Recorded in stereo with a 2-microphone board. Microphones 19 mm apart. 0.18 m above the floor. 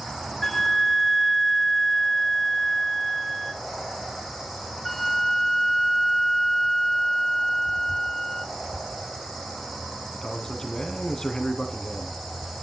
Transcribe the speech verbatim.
Dog such a man, Sir Henry Buckingham.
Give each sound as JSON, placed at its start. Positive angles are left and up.
{"t": 0.4, "sound": "a flute", "side_deg": 15, "distance_m": 0.8}
{"t": 4.8, "sound": "a flute", "side_deg": 15, "distance_m": 0.7}
{"t": 10.1, "sound": "a man speaking", "side_deg": 30, "distance_m": 1.4}